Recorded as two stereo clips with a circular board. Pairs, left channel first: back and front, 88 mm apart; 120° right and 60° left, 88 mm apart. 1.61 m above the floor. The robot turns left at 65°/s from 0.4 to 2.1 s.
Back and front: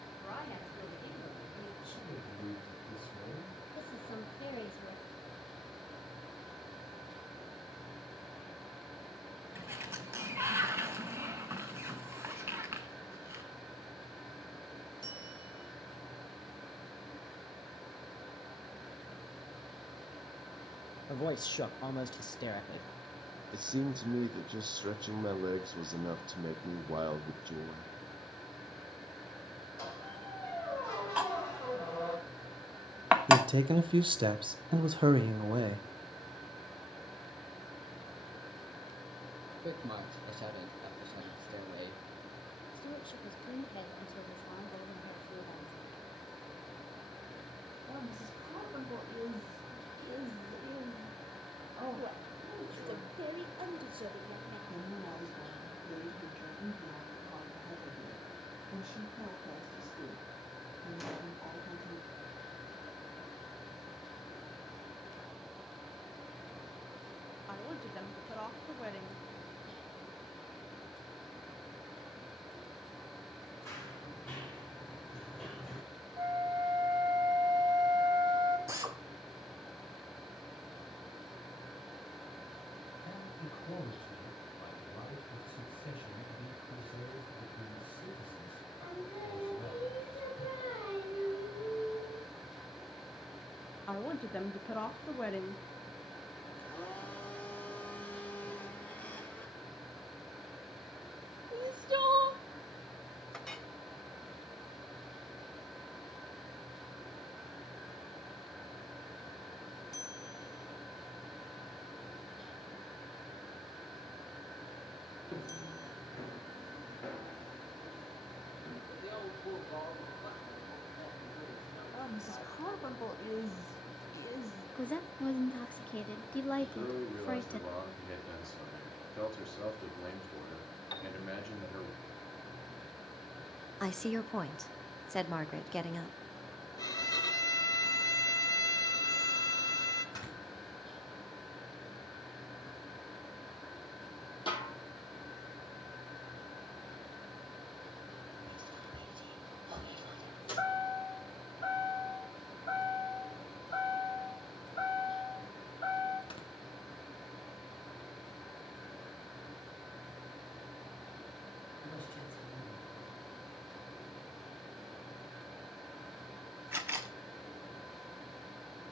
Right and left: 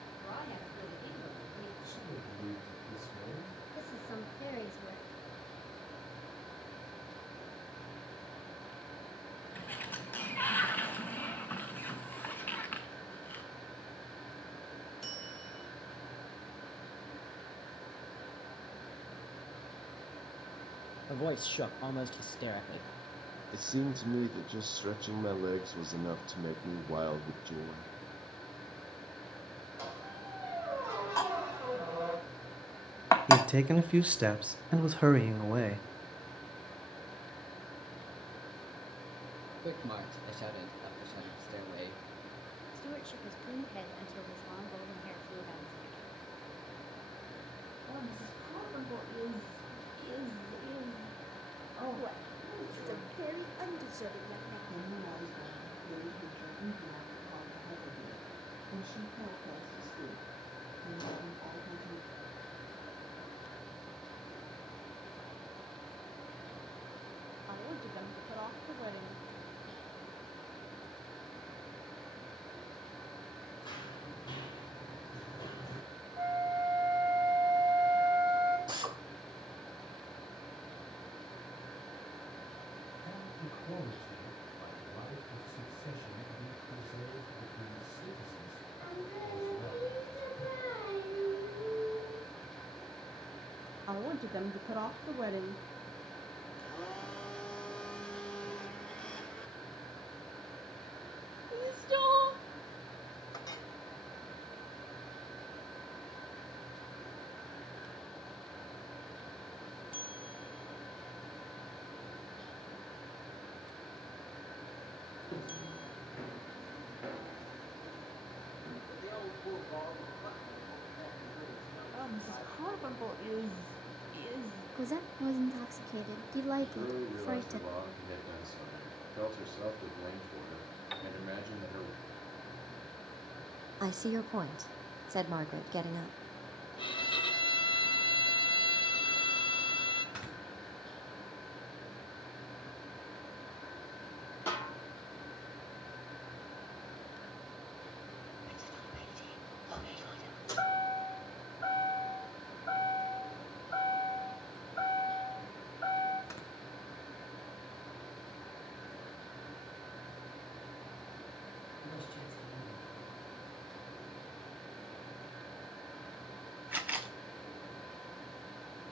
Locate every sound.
0.2 s a woman speaking: 110° right, 2.5 m; by 1.7 s 165° left, 2.5 m
1.8 s a man speaking: 160° right, 6 m; by 3.6 s straight behind, 6 m
3.8 s a woman speaking: 175° right, 1.8 m
9.6 s a sliding door: 55° right, 1.1 m
15.0 s a bell: 155° left, 1.9 m
21.1 s a man speaking: 145° right, 0.7 m
23.5 s a man speaking: 30° left, 0.7 m
29.8 s a squeak: 120° left, 4 m
31.2 s cutlery clinking: 75° right, 1.3 m
33.3 s a man speaking: 15° right, 0.8 m
39.6 s a man speaking: 25° left, 0.9 m
42.8 s a woman speaking: 160° left, 0.8 m
47.9 s a woman speaking: 45° left, 2.5 m
52.0 s a woman speaking: 10° left, 1.0 m
54.7 s a woman speaking: 85° left, 3.5 m
61.0 s a gunshot: 90° right, 0.9 m
67.5 s a woman speaking: 90° left, 0.9 m
73.7 s running footsteps: 120° right, 3.5 m; by 75.8 s 95° right, 2.5 m
76.2 s a flute: 35° left, 2.5 m
78.7 s a drill: 50° left, 1.9 m
83.0 s a man speaking: 165° right, 5.5 m
88.8 s singing: straight behind, 6.5 m
93.9 s a woman speaking: 105° left, 0.8 m
96.6 s a blender: 175° right, 1.3 m
101.5 s crying: 30° left, 0.6 m
103.3 s a clink: 95° right, 0.7 m
109.9 s a bell: 135° right, 0.9 m
115.3 s footsteps: 135° right, 2.5 m; by 118.8 s 90° left, 4 m
118.9 s a woman speaking: 170° right, 4 m
121.9 s a woman speaking: 125° left, 1.0 m
124.8 s a woman speaking: 110° left, 0.5 m
126.6 s a man speaking: 95° left, 3.5 m
130.9 s a piano: 155° left, 0.5 m
133.8 s a woman speaking: 95° left, 0.6 m
136.8 s a violin: 135° right, 0.7 m
140.2 s snoring: 140° left, 4.5 m
144.5 s a snare drum: 175° left, 5.5 m
148.5 s whispering: 20° right, 1.3 m
150.5 s a chime: 170° right, 5 m
156.3 s snoring: 175° right, 1.5 m
161.8 s a man speaking: 110° right, 3.5 m
166.7 s a camera shutter: 15° left, 1.2 m